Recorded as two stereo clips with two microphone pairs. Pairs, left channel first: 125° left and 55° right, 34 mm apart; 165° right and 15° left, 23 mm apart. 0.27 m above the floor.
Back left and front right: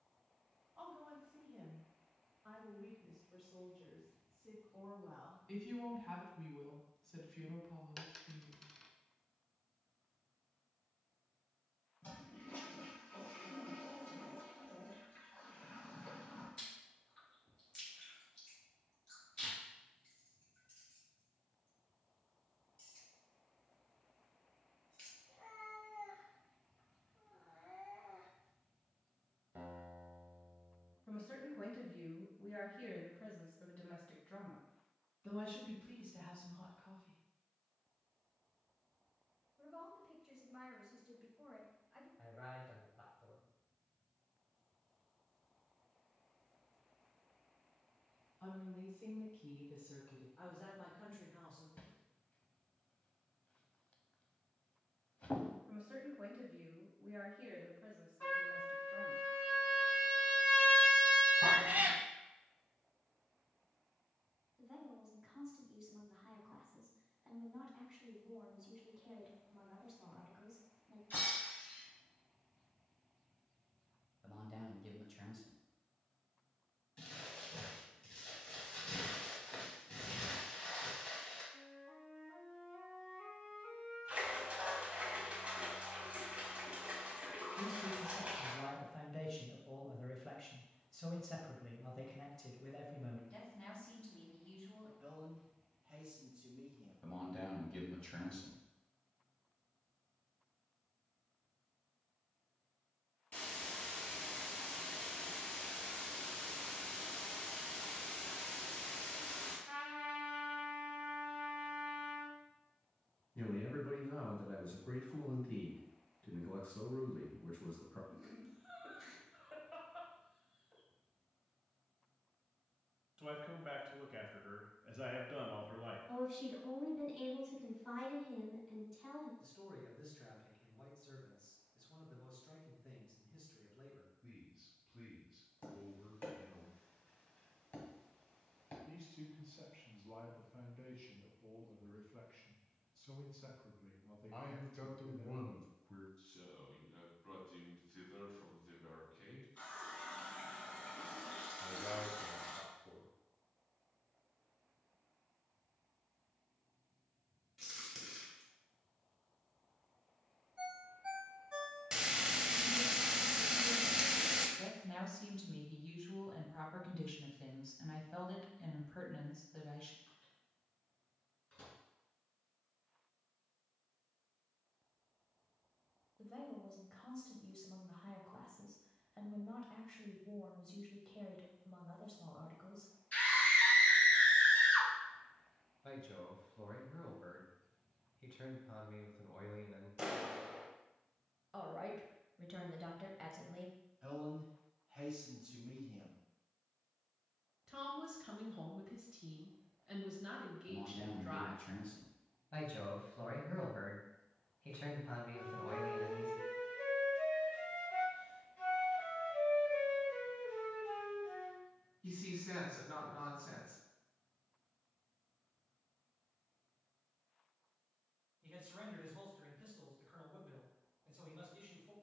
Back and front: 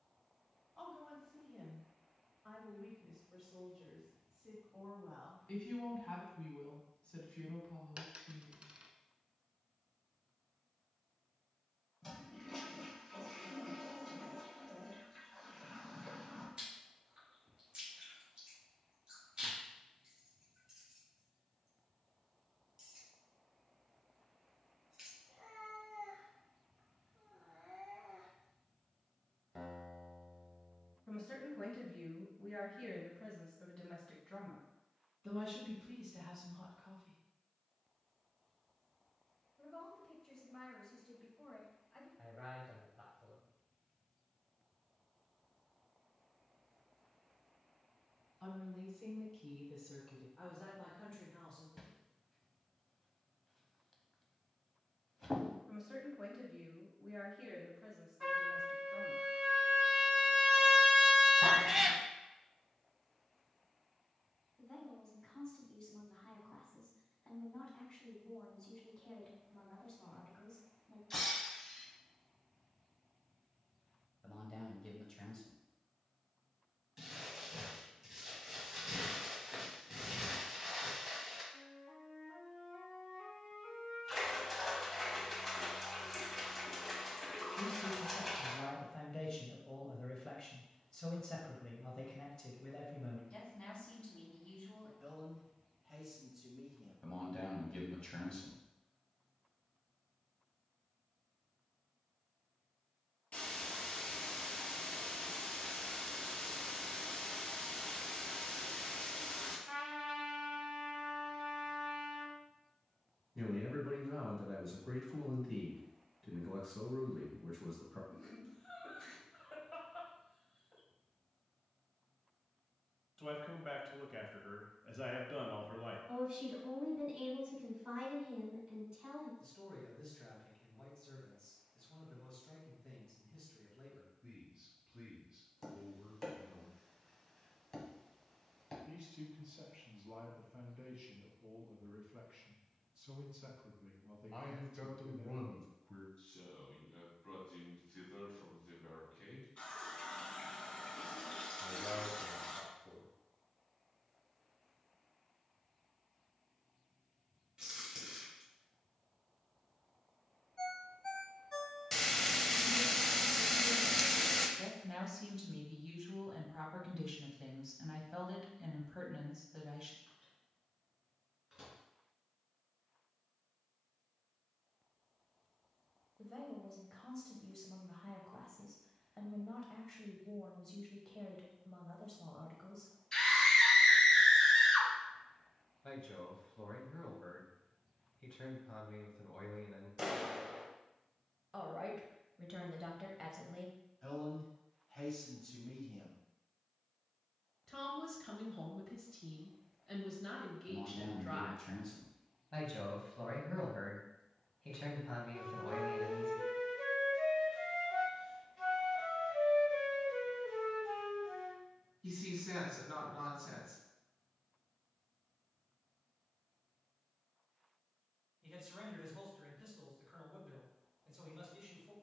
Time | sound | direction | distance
0.8 | a woman speaking | 85° right | 1.8 m
5.5 | a woman speaking | 160° right | 1.4 m
8.0 | a dropped coin | 50° left | 0.5 m
12.0 | a toilet flushing | 115° left | 1.5 m
16.6 | chewing | 65° left | 2.5 m
20.0 | keys jangling | 80° left | 1.9 m
25.3 | a cat meowing | 90° left | 2.5 m
29.6 | a guitar | 70° right | 1.4 m
31.1 | a woman speaking | 140° left | 2 m
35.2 | a woman speaking | 95° left | 2.5 m
39.6 | a woman speaking | 115° right | 1.0 m
42.2 | a man speaking | 85° left | 1.1 m
48.4 | a woman speaking | 110° left | 2.5 m
50.4 | a woman speaking | 155° left | 1.8 m
51.8 | a whoosh | 110° left | 0.6 m
55.7 | a woman speaking | 70° right | 1.5 m
58.2 | a trumpet | 90° left | 2 m
61.4 | a cat meowing | 55° right | 0.5 m
64.6 | a woman speaking | 120° right | 1.3 m
71.1 | breaking glass | 115° left | 2.5 m
74.2 | a man speaking | 150° right | 1.0 m
77.0 | crumpling | 75° left | 1.4 m
81.5 | a flute | 125° left | 1.3 m
84.1 | a splash | 80° right | 1.1 m
87.6 | a man speaking | 160° right | 1.2 m
93.3 | a woman speaking | 165° left | 1.7 m
95.0 | a man speaking | 55° right | 1.0 m
97.0 | a man speaking | 175° left | 1.4 m
103.3 | a hiss | 165° left | 1.4 m
109.7 | a trumpet | 20° right | 1.5 m
113.3 | a man speaking | 95° left | 1.9 m
118.1 | laughter | 140° right | 1.4 m
123.2 | a man speaking | 80° right | 1.0 m
126.1 | a woman speaking | 50° left | 2.5 m
129.4 | a man speaking | 160° left | 1.6 m
134.2 | a man speaking | 50° left | 1.6 m
135.6 | tapping | 120° left | 1.2 m
138.8 | a man speaking | 60° left | 2 m
144.3 | a man speaking | 145° left | 0.9 m
146.2 | a man speaking | 175° right | 1.8 m
149.6 | a running tap | 165° left | 1.3 m
151.6 | a man speaking | 115° left | 1.1 m
157.6 | a crack | 40° left | 1.8 m
160.6 | a ringtone | 105° right | 0.6 m
161.9 | frying | 95° right | 0.6 m
164.6 | a woman speaking | 70° left | 1.2 m
170.1 | a microwave | 80° left | 2.5 m
176.2 | a woman speaking | 140° left | 0.9 m
183.1 | a scream | 135° left | 1.4 m
185.8 | a man speaking | 170° left | 1.1 m
190.0 | a clap | 5° left | 0.8 m
191.5 | a woman speaking | 15° left | 1.0 m
194.0 | a man speaking | 100° right | 1.2 m
197.7 | a woman speaking | 90° right | 0.9 m
200.7 | a man speaking | 125° left | 1.4 m
202.5 | a man speaking | 135° left | 1.5 m
205.3 | a flute | 100° left | 2 m
212.0 | a woman speaking | 95° left | 2.5 m
218.4 | a man speaking | 45° right | 1.5 m